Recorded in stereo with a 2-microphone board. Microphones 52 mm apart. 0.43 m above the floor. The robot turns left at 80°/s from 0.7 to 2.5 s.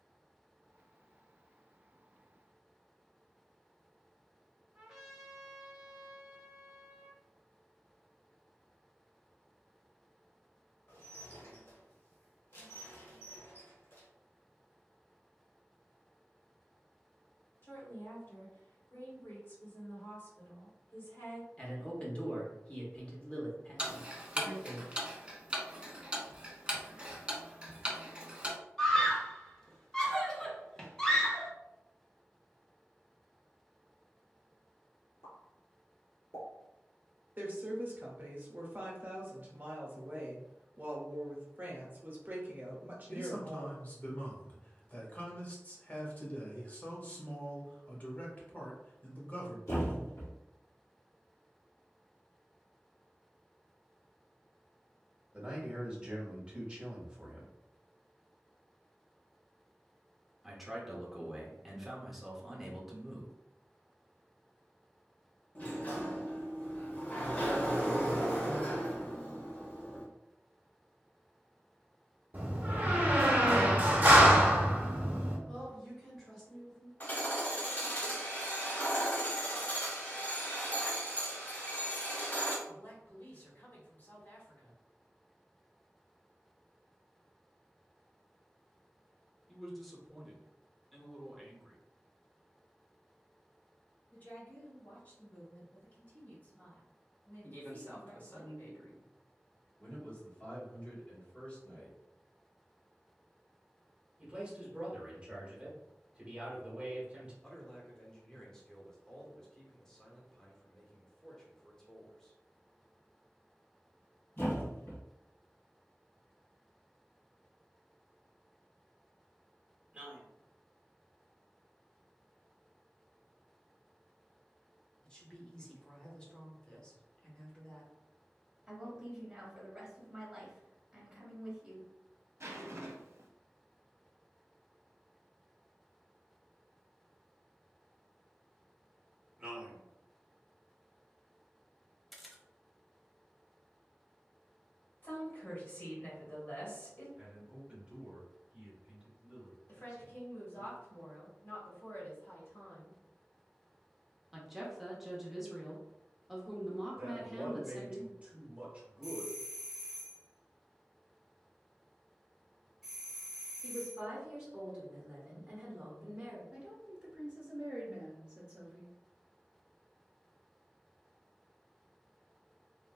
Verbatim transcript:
Shortly after, Green Breeks was in the hospital. His head... At an open door, he had painted Lilith and Their service companies were five thousand miles away, while war with France was breaking out much nearer. It's sometimes bemoaned that economists have today so small a direct part in the government. The night air is generally too chilling for him. I tried to look away and found myself unable to move. He was disappointed and a little angry. The dragoon watched the movement with a continued smile. And then he gave himself to a sudden daydream. When it was the five hundred first night, he placed his brother in charge of it, to be out of the way of temptation. Utter lack of engineering skill was all that was keeping the Silent Pine from making a fortune for its holders. Nine. It should be easy, for I have a strong fist. And after that... I won't leave you now for the rest of my life. I'm coming with you. Nine. Some courtesy, nevertheless. It... At an open door, he had painted Lilith. The French king moves off tomorrow, not before it is high time. Like Jephthah, judge of Israel, of whom the mock-mad Hamlet said to... too much good. He was five years older than Levin and had long been married. I don't think the prince is a married man, said Sophie.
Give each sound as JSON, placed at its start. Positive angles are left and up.
{"t": 4.8, "sound": "a trumpet", "side_deg": -15, "distance_m": 1.3}
{"t": 10.9, "sound": "dishes clattering", "side_deg": 50, "distance_m": 1.1}
{"t": 17.6, "sound": "a woman speaking", "side_deg": 45, "distance_m": 1.9}
{"t": 21.6, "sound": "a man speaking", "side_deg": 25, "distance_m": 0.9}
{"t": 23.8, "sound": "ticking", "side_deg": -20, "distance_m": 0.6}
{"t": 28.8, "sound": "a scream", "side_deg": 10, "distance_m": 0.8}
{"t": 35.2, "sound": "a pop", "side_deg": 85, "distance_m": 1.4}
{"t": 37.4, "sound": "a woman speaking", "side_deg": -40, "distance_m": 0.9}
{"t": 43.1, "sound": "a man speaking", "side_deg": 30, "distance_m": 1.0}
{"t": 49.7, "sound": "a thud", "side_deg": 65, "distance_m": 1.9}
{"t": 55.3, "sound": "a man speaking", "side_deg": -20, "distance_m": 1.3}
{"t": 60.4, "sound": "a man speaking", "side_deg": -5, "distance_m": 0.7}
{"t": 65.5, "sound": "a sliding door", "side_deg": 35, "distance_m": 0.8}
{"t": 72.3, "sound": "a door slam", "side_deg": -35, "distance_m": 1.0}
{"t": 75.5, "sound": "a woman speaking", "side_deg": 5, "distance_m": 1.6}
{"t": 77.0, "sound": "hammering", "side_deg": 35, "distance_m": 1.3}
{"t": 82.7, "sound": "a man speaking", "side_deg": 40, "distance_m": 1.5}
{"t": 89.5, "sound": "a man speaking", "side_deg": 0, "distance_m": 0.8}
{"t": 94.1, "sound": "a woman speaking", "side_deg": 35, "distance_m": 1.8}
{"t": 97.4, "sound": "a man speaking", "side_deg": 40, "distance_m": 1.6}
{"t": 99.8, "sound": "a man speaking", "side_deg": 25, "distance_m": 1.3}
{"t": 104.2, "sound": "a man speaking", "side_deg": -25, "distance_m": 1.4}
{"t": 107.4, "sound": "a man speaking", "side_deg": 10, "distance_m": 0.8}
{"t": 114.4, "sound": "a thud", "side_deg": 45, "distance_m": 1.8}
{"t": 119.9, "sound": "a man speaking", "side_deg": -20, "distance_m": 1.2}
{"t": 125.0, "sound": "a woman speaking", "side_deg": 15, "distance_m": 0.8}
{"t": 128.7, "sound": "a woman speaking", "side_deg": -15, "distance_m": 1.0}
{"t": 132.4, "sound": "a zipper", "side_deg": -60, "distance_m": 0.5}
{"t": 139.4, "sound": "a man speaking", "side_deg": -20, "distance_m": 1.2}
{"t": 142.1, "sound": "a camera shutter", "side_deg": 0, "distance_m": 0.7}
{"t": 145.0, "sound": "a woman speaking", "side_deg": 35, "distance_m": 1.7}
{"t": 147.2, "sound": "a man speaking", "side_deg": -20, "distance_m": 1.8}
{"t": 149.7, "sound": "a woman speaking", "side_deg": 50, "distance_m": 1.9}
{"t": 154.3, "sound": "a woman speaking", "side_deg": -5, "distance_m": 0.8}
{"t": 157.0, "sound": "a man speaking", "side_deg": -25, "distance_m": 1.4}
{"t": 159.0, "sound": "a doorbell", "side_deg": -10, "distance_m": 1.1}
{"t": 163.6, "sound": "a woman speaking", "side_deg": -25, "distance_m": 1.0}
{"t": 166.5, "sound": "a woman speaking", "side_deg": -20, "distance_m": 1.0}